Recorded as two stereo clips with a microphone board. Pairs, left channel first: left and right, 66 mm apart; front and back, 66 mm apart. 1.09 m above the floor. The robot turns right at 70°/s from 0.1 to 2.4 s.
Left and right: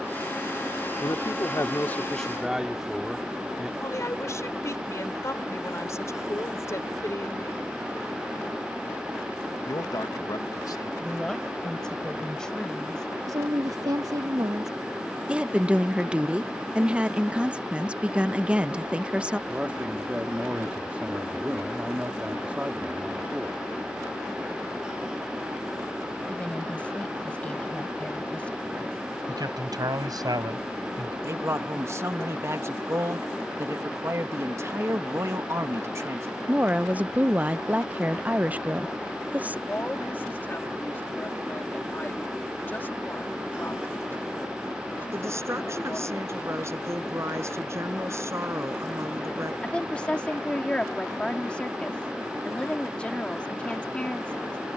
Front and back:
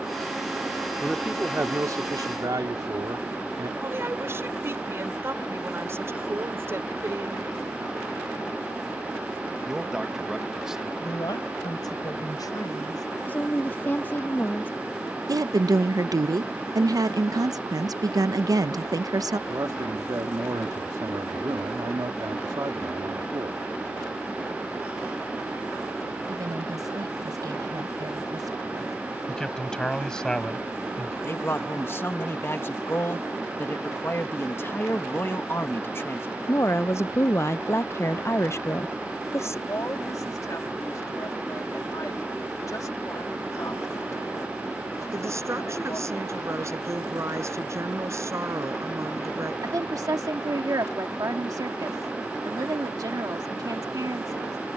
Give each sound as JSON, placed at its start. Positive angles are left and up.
{"t": 1.0, "sound": "a man speaking", "azimuth_deg": 90}
{"t": 3.8, "sound": "a woman speaking", "azimuth_deg": 130}
{"t": 9.7, "sound": "a man speaking", "azimuth_deg": 100}
{"t": 11.0, "sound": "a woman speaking", "azimuth_deg": 10}
{"t": 13.3, "sound": "a woman speaking", "azimuth_deg": -60}
{"t": 15.3, "sound": "a woman speaking", "azimuth_deg": -165}
{"t": 19.5, "sound": "a man speaking", "azimuth_deg": -160}
{"t": 26.3, "sound": "a woman speaking", "azimuth_deg": 160}
{"t": 29.3, "sound": "a man speaking", "azimuth_deg": -80}
{"t": 31.2, "sound": "a man speaking", "azimuth_deg": -50}
{"t": 36.5, "sound": "a woman speaking", "azimuth_deg": -30}
{"t": 39.7, "sound": "a woman speaking", "azimuth_deg": 30}
{"t": 45.1, "sound": "a woman speaking", "azimuth_deg": -135}
{"t": 49.6, "sound": "a woman speaking", "azimuth_deg": 165}